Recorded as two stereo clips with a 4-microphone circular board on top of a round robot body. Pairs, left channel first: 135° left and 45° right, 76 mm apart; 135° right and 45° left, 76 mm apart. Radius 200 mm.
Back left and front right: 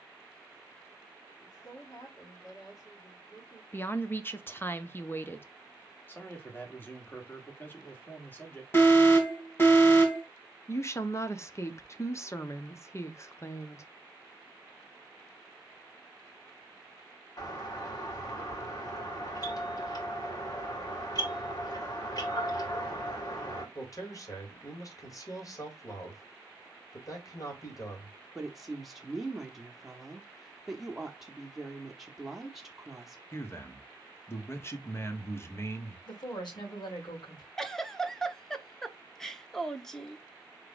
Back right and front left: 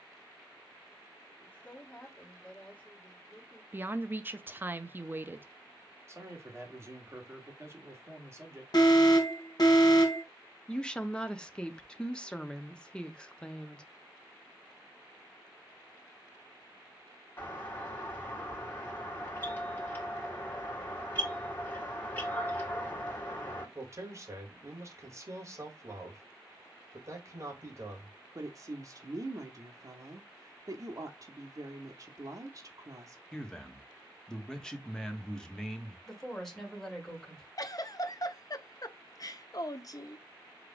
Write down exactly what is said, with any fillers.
Beyond reach of time, he waited. Sorry for that, resumed Kirker, because it will form the subject. You shall not escape two sermons, he exclaimed. Voltaire said, we must conceal self-love, but that cannot be done. But it seems to me, my dear fellow, that you ought to be very much obliged to cross. Here then, the wretched man whose name... The forest never let it go. Oh, gee.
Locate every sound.
1.4 s a woman speaking: 155° left, 1.9 m
3.7 s a woman speaking: 90° left, 0.9 m
6.1 s a man speaking: 80° left, 1.9 m
8.7 s an alarm: 165° right, 2 m
10.7 s a woman speaking: 155° left, 0.9 m
17.4 s a doorbell: 165° left, 2.5 m
23.8 s a man speaking: 95° left, 2.5 m
28.4 s a woman speaking: 40° left, 1.1 m
33.3 s a man speaking: 150° left, 1.4 m
36.1 s a woman speaking: 140° left, 2 m
37.6 s a giggle: 140° right, 0.9 m